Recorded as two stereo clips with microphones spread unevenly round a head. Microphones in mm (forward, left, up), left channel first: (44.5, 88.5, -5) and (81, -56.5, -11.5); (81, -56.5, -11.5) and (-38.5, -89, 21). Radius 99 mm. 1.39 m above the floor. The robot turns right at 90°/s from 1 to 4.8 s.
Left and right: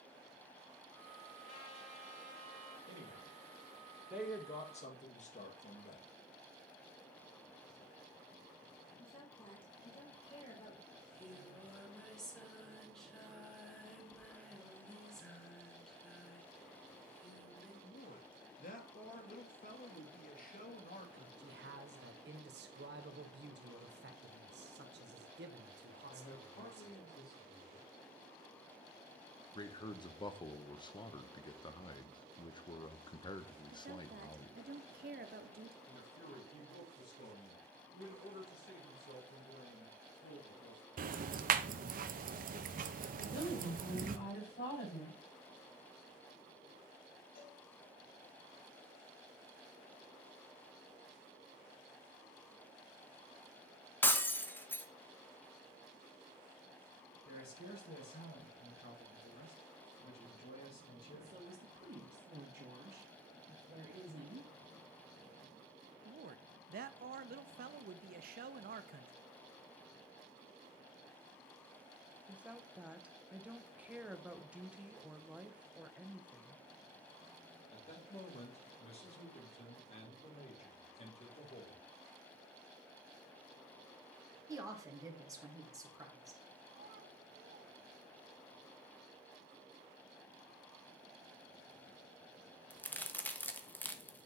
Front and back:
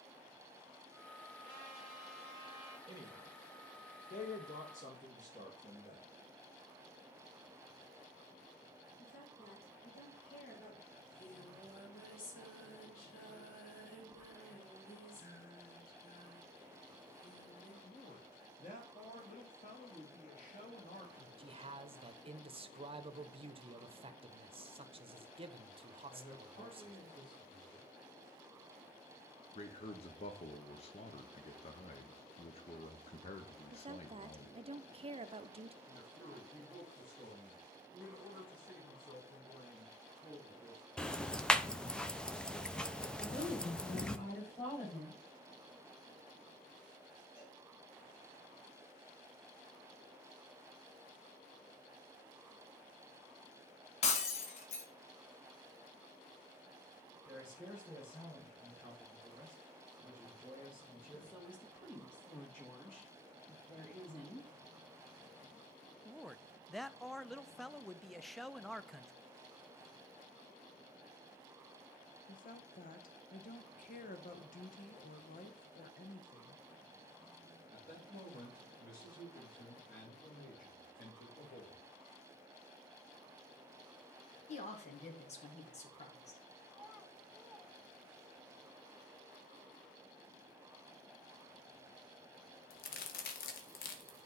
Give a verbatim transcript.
Anyhow, they had got something to start from that. Without that, I don't care about you are my sunshine, my only sunshine. That our little fellow would be a show in art. He has that indescribable beauty or effectiveness, such as is given to hostile horses. Great herds of buffalo were slaughtered to get the hides, which were of comparatively slight value. I don't care about duty. He broke the stone in order to save himself from wearing full horse. I really think you might have thought of him. There is scarcely a sound on the top of the forest, which is joyous and cheerful. So is the priest, Lord George, if there is any. Lord, that our little fellow would be a show in our country. Without that, I don't care about duty or life or anything. At that moment, Missus Higginson and the Major entered the hall. He often did this when he was surprised.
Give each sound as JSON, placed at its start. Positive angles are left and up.
{"t": 1.4, "sound": "a trumpet", "azimuth_deg": 150, "distance_m": 5.0}
{"t": 2.9, "sound": "a man speaking", "azimuth_deg": -110, "distance_m": 2.0}
{"t": 9.0, "sound": "a woman speaking", "azimuth_deg": 50, "distance_m": 3.0}
{"t": 10.9, "sound": "singing", "azimuth_deg": 20, "distance_m": 3.5}
{"t": 17.8, "sound": "a man speaking", "azimuth_deg": 75, "distance_m": 1.8}
{"t": 21.4, "sound": "a man speaking", "azimuth_deg": -115, "distance_m": 1.0}
{"t": 26.1, "sound": "a man speaking", "azimuth_deg": 70, "distance_m": 4.0}
{"t": 29.6, "sound": "a man speaking", "azimuth_deg": 45, "distance_m": 0.9}
{"t": 33.7, "sound": "a woman speaking", "azimuth_deg": -115, "distance_m": 0.7}
{"t": 35.9, "sound": "a man speaking", "azimuth_deg": 90, "distance_m": 5.5}
{"t": 41.0, "sound": "ticking", "azimuth_deg": -60, "distance_m": 0.8}
{"t": 43.2, "sound": "a woman speaking", "azimuth_deg": 90, "distance_m": 6.5}
{"t": 47.4, "sound": "a cowbell", "azimuth_deg": 85, "distance_m": 5.5}
{"t": 54.0, "sound": "breaking glass", "azimuth_deg": 40, "distance_m": 1.0}
{"t": 57.2, "sound": "a man speaking", "azimuth_deg": 95, "distance_m": 6.5}
{"t": 61.1, "sound": "a woman speaking", "azimuth_deg": -50, "distance_m": 2.0}
{"t": 66.0, "sound": "a man speaking", "azimuth_deg": -85, "distance_m": 0.5}
{"t": 72.3, "sound": "a woman speaking", "azimuth_deg": 5, "distance_m": 1.1}
{"t": 77.7, "sound": "a man speaking", "azimuth_deg": 60, "distance_m": 3.0}
{"t": 84.5, "sound": "a woman speaking", "azimuth_deg": -10, "distance_m": 2.5}
{"t": 86.7, "sound": "a child speaking", "azimuth_deg": -85, "distance_m": 1.1}
{"t": 92.7, "sound": "a crack", "azimuth_deg": 25, "distance_m": 1.2}